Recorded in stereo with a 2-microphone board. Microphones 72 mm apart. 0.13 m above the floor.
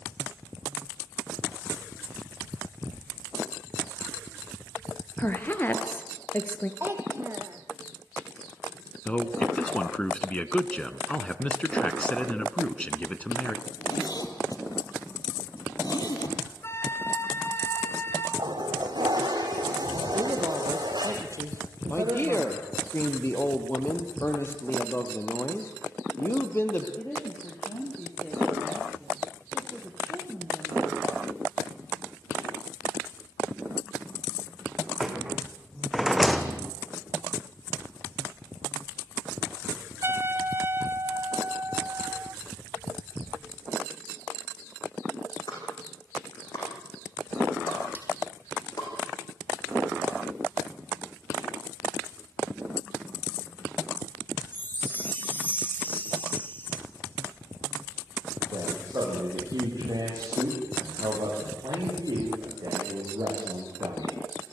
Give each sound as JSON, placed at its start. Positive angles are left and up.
{"t": 5.2, "sound": "a woman speaking", "side_deg": 25, "distance_m": 2.5}
{"t": 6.8, "sound": "a child speaking", "side_deg": -35, "distance_m": 3.0}
{"t": 9.1, "sound": "a man speaking", "side_deg": 20, "distance_m": 1.1}
{"t": 13.7, "sound": "a zipper", "side_deg": 65, "distance_m": 3.5}
{"t": 16.6, "sound": "a flute", "side_deg": 35, "distance_m": 1.5}
{"t": 18.4, "sound": "a toilet flushing", "side_deg": -75, "distance_m": 3.5}
{"t": 20.1, "sound": "a man speaking", "side_deg": -50, "distance_m": 3.5}
{"t": 21.9, "sound": "a man speaking", "side_deg": 30, "distance_m": 3.0}
{"t": 27.0, "sound": "a woman speaking", "side_deg": 25, "distance_m": 4.5}
{"t": 35.0, "sound": "a rattle", "side_deg": -5, "distance_m": 1.7}
{"t": 40.0, "sound": "a trumpet", "side_deg": -35, "distance_m": 0.6}
{"t": 45.5, "sound": "a pop", "side_deg": 60, "distance_m": 8.0}
{"t": 48.0, "sound": "a snare drum", "side_deg": -30, "distance_m": 4.5}
{"t": 54.5, "sound": "a chime", "side_deg": 25, "distance_m": 4.0}
{"t": 58.5, "sound": "a man speaking", "side_deg": -55, "distance_m": 9.0}